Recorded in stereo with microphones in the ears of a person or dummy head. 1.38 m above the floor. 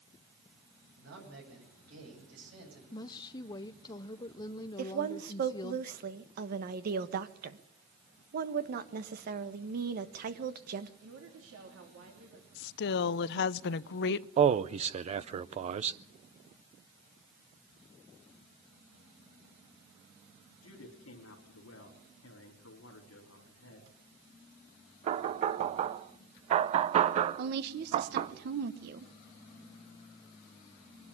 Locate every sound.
1.0 s a man speaking: 80° right, 8.5 m
2.9 s a woman speaking: 25° left (ahead or behind), 0.7 m
4.8 s a woman speaking: 55° right (ahead or behind), 1.3 m
11.0 s a woman speaking: 85° right, 3 m
12.6 s a woman speaking: 65° left (ahead or behind), 0.6 m
14.4 s a man speaking: 40° right (ahead or behind), 0.6 m
20.6 s a woman speaking: 85° left, 3.5 m
25.1 s knocking: 40° right (ahead or behind), 0.6 m
27.4 s a woman speaking: 65° right (ahead or behind), 1.0 m